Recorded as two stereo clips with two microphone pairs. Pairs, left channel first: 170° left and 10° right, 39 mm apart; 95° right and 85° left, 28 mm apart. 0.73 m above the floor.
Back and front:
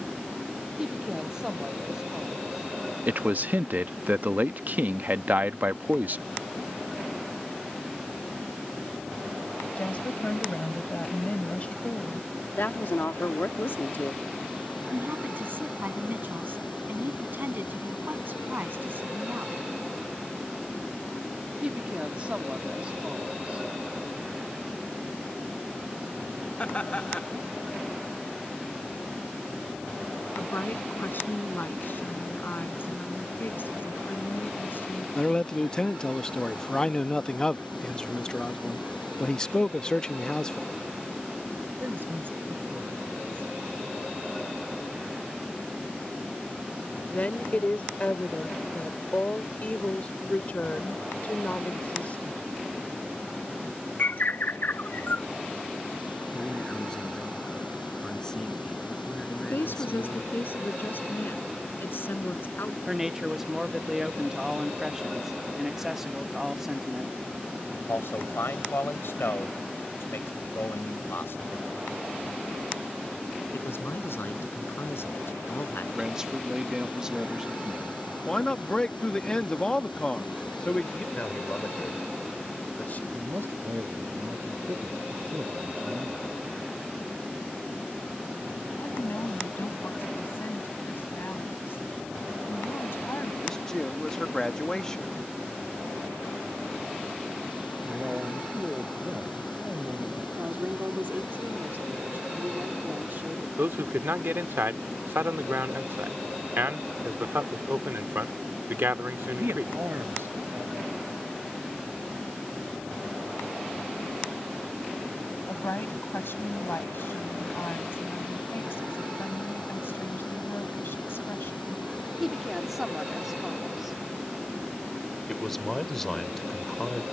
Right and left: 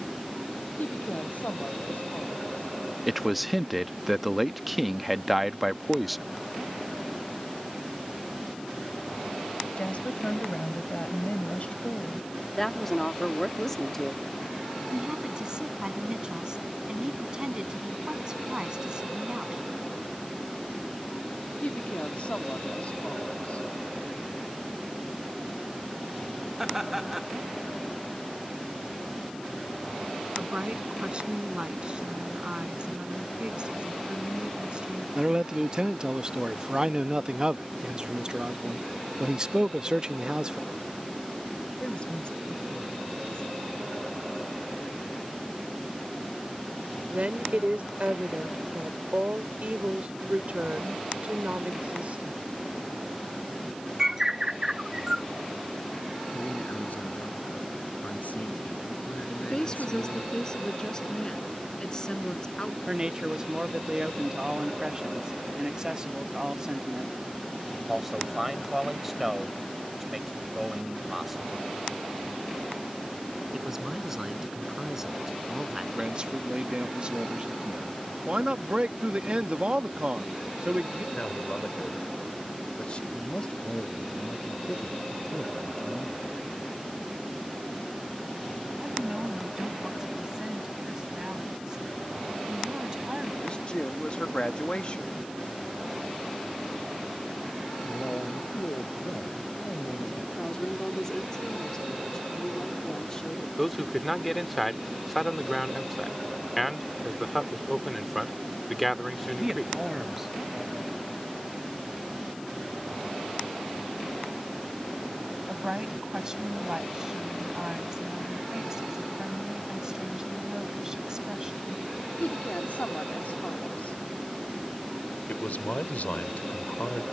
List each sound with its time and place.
0.8 s a woman speaking: 80° right; by 2.8 s 85° right
3.1 s a man speaking: straight ahead
9.8 s a woman speaking: 135° right
12.6 s a woman speaking: 175° right
14.9 s a woman speaking: 25° left
21.6 s a woman speaking: 65° right
26.6 s laughter: 145° left
30.4 s a woman speaking: 135° left
35.1 s a man speaking: 110° left
41.8 s a woman speaking: 45° right
47.1 s a woman speaking: 120° left
54.0 s a bird: 150° left
56.3 s a man speaking: 120° right
59.3 s a woman speaking: 160° right
62.9 s a man speaking: 55° left
67.9 s a man speaking: 165° left
73.5 s a man speaking: 160° left
76.0 s a man speaking: 55° left
78.3 s a man speaking: 110° left
81.1 s a man speaking: 145° right
83.1 s a man speaking: 35° right
88.8 s a woman speaking: 145° left
93.4 s a man speaking: 125° right
97.8 s a man speaking: 85° right
100.4 s a woman speaking: 35° right
103.6 s a man speaking: 10° right
109.4 s a man speaking: 5° left
115.5 s a woman speaking: 150° left
122.2 s a woman speaking: 90° right
125.3 s a man speaking: 110° right